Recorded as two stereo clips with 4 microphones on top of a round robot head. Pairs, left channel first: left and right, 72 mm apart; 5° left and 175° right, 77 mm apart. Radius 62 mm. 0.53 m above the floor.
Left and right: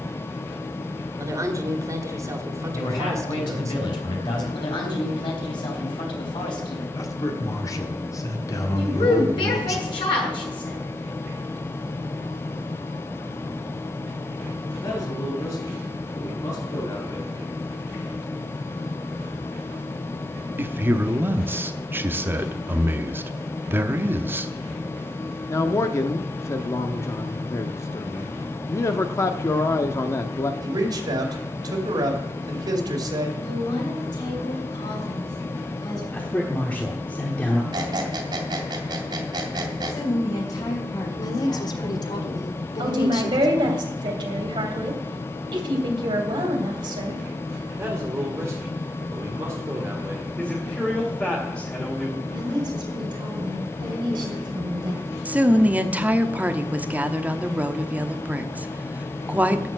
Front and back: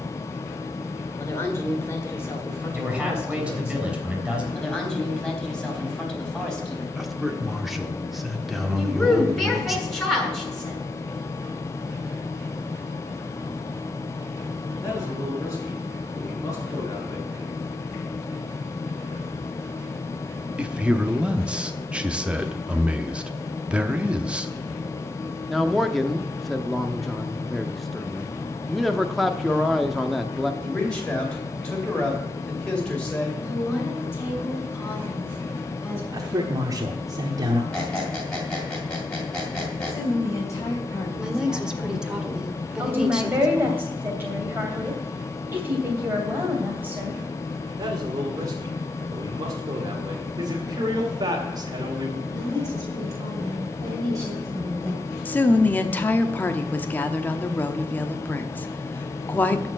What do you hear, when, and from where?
1.2 s a woman speaking: 55° right, 2 m
2.7 s a man speaking: 110° left, 3.5 m
4.5 s a woman speaking: 85° left, 4.5 m
7.0 s a man speaking: 100° left, 1.8 m
8.8 s a woman speaking: 85° left, 5.5 m
14.8 s a man speaking: 55° left, 5.5 m
20.6 s a man speaking: 110° right, 0.7 m
25.5 s a man speaking: 90° left, 0.8 m
30.6 s a man speaking: 75° right, 2.5 m
33.4 s a woman speaking: 65° left, 6.5 m
36.1 s a man speaking: 160° left, 1.2 m
37.7 s a squeak: 75° right, 2.5 m
39.9 s a woman speaking: 55° left, 3 m
41.2 s a woman speaking: 105° left, 1.7 m
42.8 s a woman speaking: 105° right, 3 m
47.8 s a man speaking: 140° right, 1.9 m
50.4 s a man speaking: 170° left, 2 m
52.3 s a woman speaking: 120° right, 6 m
55.2 s a woman speaking: 40° right, 1.0 m